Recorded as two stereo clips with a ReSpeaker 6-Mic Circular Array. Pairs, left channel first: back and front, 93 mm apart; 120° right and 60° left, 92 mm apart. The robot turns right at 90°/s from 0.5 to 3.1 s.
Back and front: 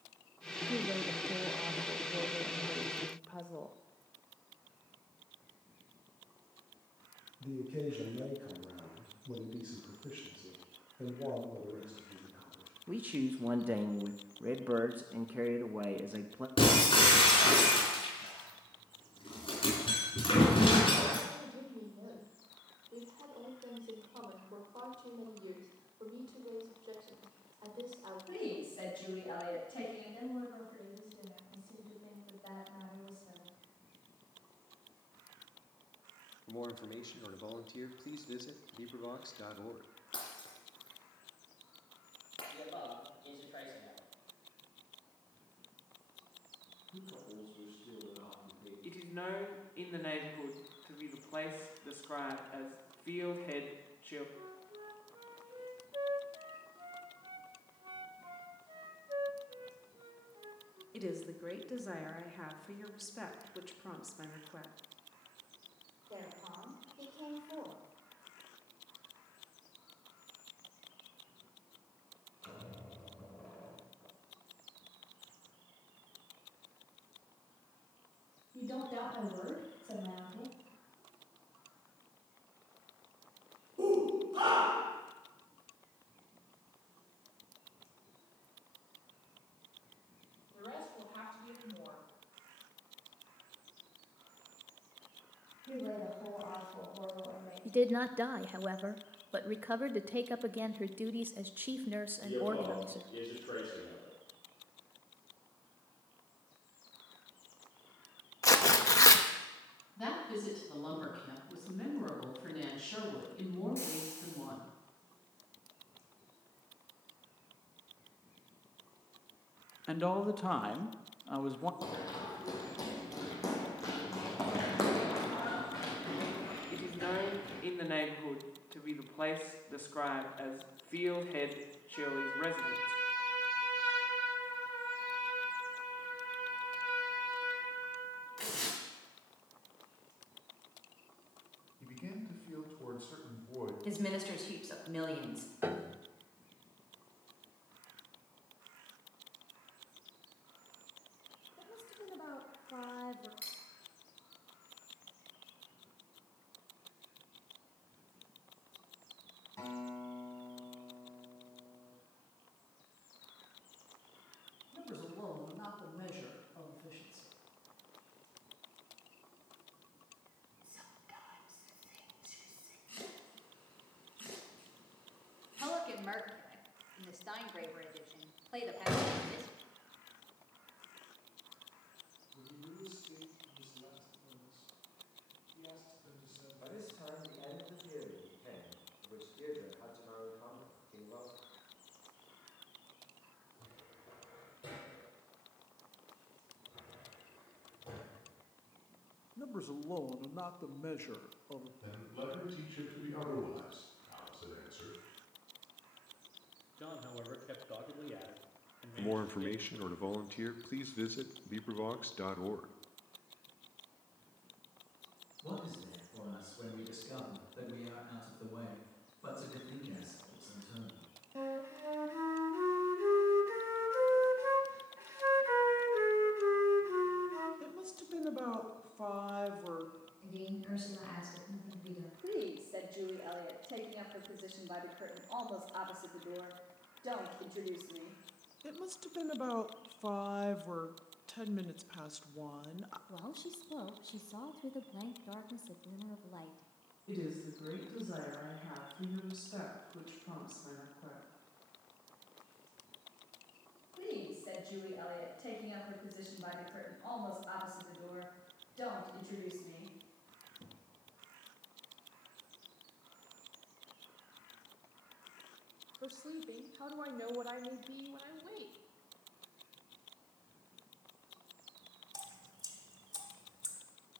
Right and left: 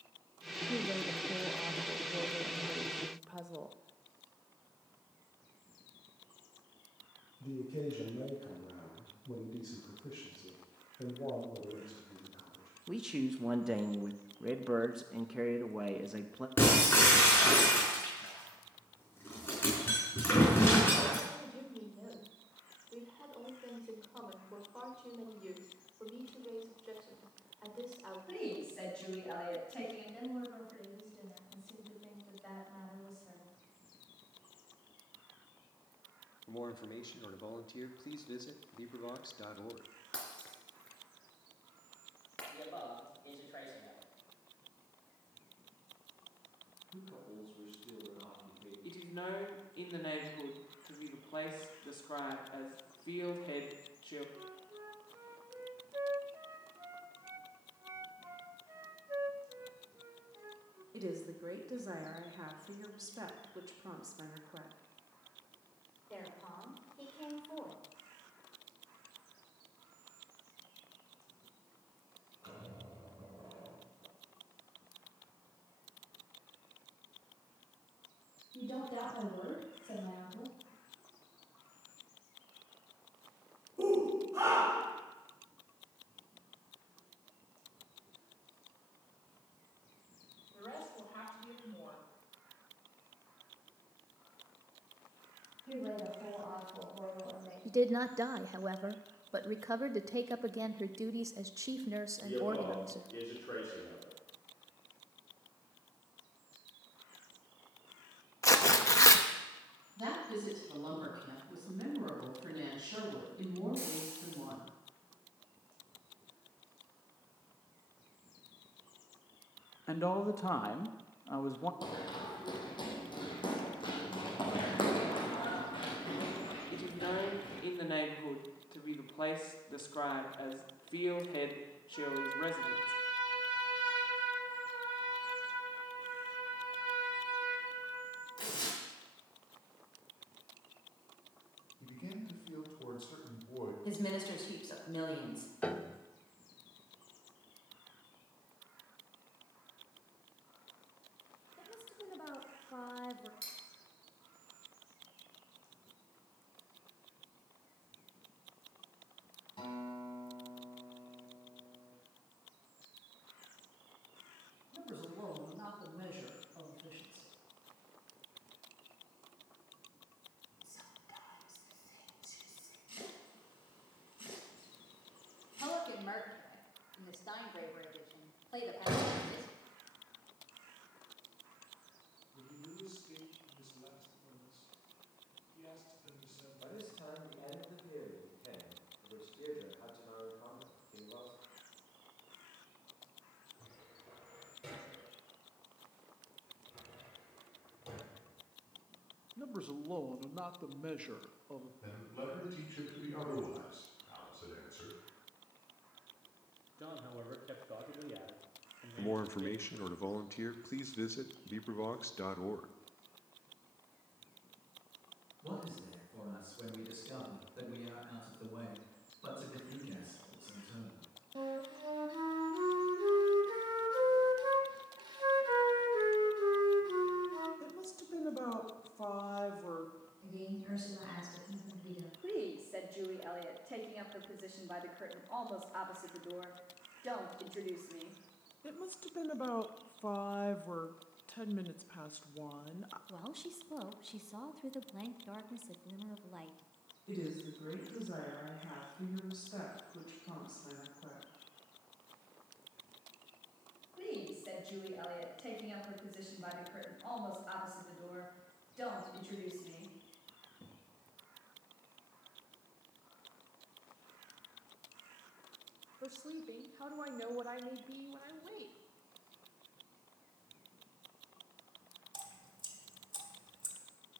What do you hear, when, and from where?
0.7 s a woman speaking: 85° right, 0.6 m; by 3.8 s 135° left, 0.6 m
7.4 s a man speaking: 85° right, 3.5 m
12.9 s a man speaking: 5° right, 0.7 m
16.6 s breaking glass: 175° left, 4.5 m
21.3 s a woman speaking: 20° right, 2 m
28.3 s a woman speaking: 160° left, 6 m
30.1 s a woman speaking: 155° left, 4.5 m
36.5 s a man speaking: 150° right, 1.0 m
40.1 s breaking glass: 165° left, 2.5 m
42.5 s a man speaking: 175° right, 4.5 m
46.9 s a man speaking: 145° left, 6.5 m
48.8 s a woman speaking: 115° right, 1.8 m
54.4 s a flute: 10° left, 1.1 m
60.9 s a woman speaking: 90° left, 1.7 m
66.1 s a woman speaking: 40° right, 3 m
72.4 s a squeak: 100° left, 5 m
78.5 s a woman speaking: 110° right, 3.5 m
83.8 s a shout: 5° left, 1.9 m
90.5 s a woman speaking: 175° right, 4.5 m
95.7 s a woman speaking: 130° left, 7 m
97.7 s a woman speaking: 55° left, 0.6 m
102.2 s a man speaking: 175° right, 2.5 m
108.4 s tearing paper: 150° right, 0.8 m
110.0 s a woman speaking: 100° left, 5 m
113.8 s frying: 120° left, 2 m
119.9 s a man speaking: 95° right, 0.9 m
121.8 s running footsteps: 140° right, 1.7 m; by 127.6 s 125° right, 4.5 m
126.7 s a woman speaking: 115° right, 1.6 m
131.9 s a trumpet: 100° right, 4.5 m
138.4 s tearing paper: 95° right, 3 m
141.8 s a man speaking: 110° right, 3 m
143.8 s a woman speaking: 95° right, 3.5 m
145.6 s a piano: 55° right, 0.7 m
151.6 s a woman speaking: straight behind, 1.3 m
153.4 s cutlery clinking: 110° right, 3 m
159.6 s a guitar: 125° right, 3 m
164.7 s a man speaking: 125° left, 4.5 m
170.6 s whispering: 75° right, 2 m
172.9 s chopping: 110° right, 6 m
175.6 s a woman speaking: 85° right, 1.7 m
178.9 s a gunshot: 85° left, 3 m
182.3 s a man speaking: 155° left, 6 m
186.6 s a man speaking: 125° right, 4 m
193.6 s a cupboard door: 155° left, 6.5 m
199.4 s a man speaking: 130° left, 0.7 m
201.8 s a man speaking: straight behind, 4.5 m
206.8 s a man speaking: 105° left, 1.4 m
209.0 s a man speaking: 140° right, 0.6 m
215.4 s a man speaking: 125° left, 6.5 m
221.3 s a flute: 55° left, 1.3 m
227.6 s a woman speaking: 75° right, 1.6 m
230.2 s a woman speaking: 110° left, 6.5 m
232.2 s a woman speaking: 20° right, 2.0 m
238.6 s a woman speaking: 85° right, 0.5 m
243.1 s a woman speaking: 145° left, 0.9 m
247.1 s a woman speaking: 150° right, 3.5 m
254.0 s a woman speaking: 145° left, 5 m
260.6 s an explosion: 55° right, 3.5 m
266.0 s a woman speaking: 25° left, 1.0 m
272.1 s dripping: 40° left, 1.7 m